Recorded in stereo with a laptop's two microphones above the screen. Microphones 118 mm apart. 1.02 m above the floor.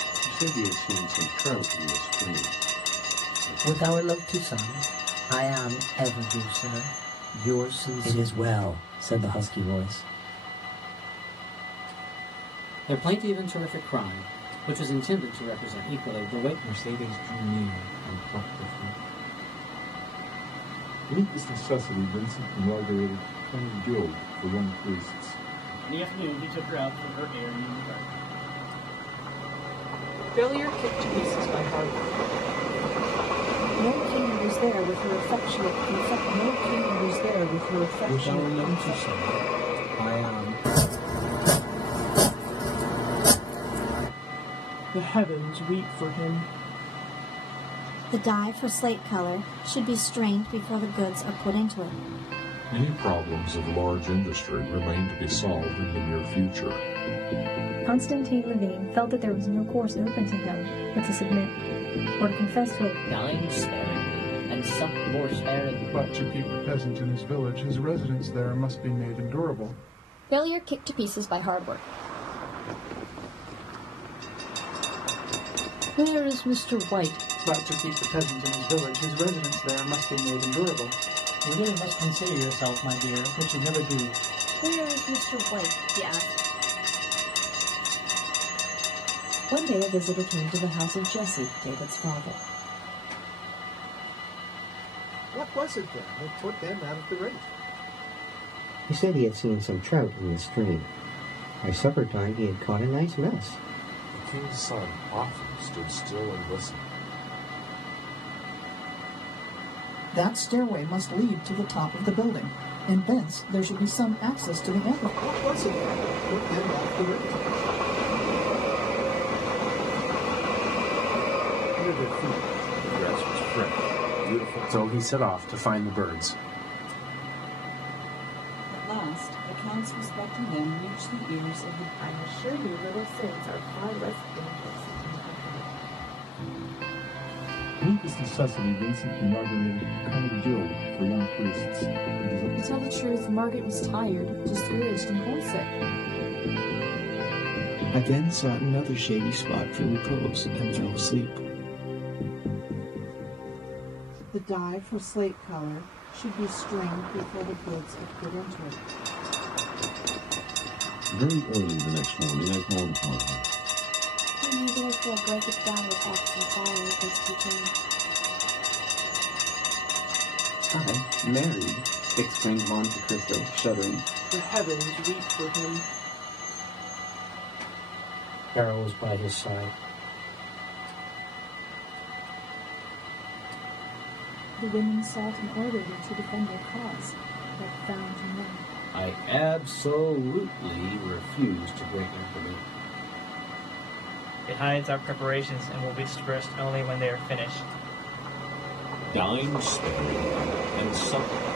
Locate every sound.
0.2 s a man speaking: 10° left (ahead or behind), 1.0 m; by 3.5 s 40° left (ahead or behind), 1.7 m
3.6 s a man speaking: 20° right (ahead or behind), 1.1 m
8.0 s a man speaking: 40° right (ahead or behind), 0.9 m
12.9 s a man speaking: 55° left (ahead or behind), 1.6 m
16.6 s a man speaking: 40° left (ahead or behind), 1.6 m
21.1 s a man speaking: 40° left (ahead or behind), 1.2 m
25.9 s a man speaking: 50° left (ahead or behind), 1.1 m
30.4 s a woman speaking: centre (ahead or behind), 0.7 m
33.8 s a woman speaking: 35° right (ahead or behind), 0.7 m
36.3 s a woman speaking: 50° right (ahead or behind), 0.8 m
38.1 s a man speaking: 70° left (ahead or behind), 0.7 m
40.6 s chopping: 35° left (ahead or behind), 0.6 m
44.9 s a woman speaking: 45° left (ahead or behind), 0.5 m
48.1 s a woman speaking: 45° left (ahead or behind), 0.6 m
52.7 s a man speaking: 40° left (ahead or behind), 1.2 m
57.9 s a woman speaking: 20° right (ahead or behind), 0.6 m
63.0 s a man speaking: 60° left (ahead or behind), 1.2 m
65.9 s a man speaking: 10° left (ahead or behind), 0.6 m
70.3 s a woman speaking: 45° right (ahead or behind), 0.5 m
76.0 s a woman speaking: 35° right (ahead or behind), 0.6 m
77.5 s a man speaking: 25° right (ahead or behind), 1.0 m
81.4 s a man speaking: 50° left (ahead or behind), 1.7 m
84.6 s a woman speaking: 15° right (ahead or behind), 0.7 m
89.5 s a woman speaking: 45° right (ahead or behind), 0.8 m
95.3 s a man speaking: 5° right (ahead or behind), 0.7 m
98.9 s a man speaking: 65° right (ahead or behind), 0.6 m
104.1 s a man speaking: 35° right (ahead or behind), 0.8 m
110.1 s a woman speaking: 50° left (ahead or behind), 1.1 m
115.2 s a man speaking: 70° left (ahead or behind), 1.2 m
121.8 s a man speaking: 40° left (ahead or behind), 0.5 m
124.7 s a man speaking: 30° right (ahead or behind), 0.6 m
128.7 s a woman speaking: 60° left (ahead or behind), 1.1 m
132.0 s a woman speaking: 10° right (ahead or behind), 0.9 m
137.8 s a man speaking: 40° left (ahead or behind), 0.9 m
142.6 s a woman speaking: 30° right (ahead or behind), 0.6 m
147.9 s a man speaking: 65° left (ahead or behind), 0.9 m
154.3 s a woman speaking: 70° left (ahead or behind), 0.8 m
161.1 s a man speaking: 40° left (ahead or behind), 1.3 m
164.4 s a woman speaking: 40° right (ahead or behind), 0.6 m
170.7 s a man speaking: 85° left, 1.0 m
174.3 s a woman speaking: 30° right (ahead or behind), 0.8 m
178.6 s a man speaking: 65° left (ahead or behind), 1.3 m
184.6 s a woman speaking: 20° left (ahead or behind), 0.7 m
188.9 s a man speaking: 50° left (ahead or behind), 1.1 m
194.5 s a man speaking: 5° right (ahead or behind), 0.9 m
199.1 s a man speaking: 80° right, 0.7 m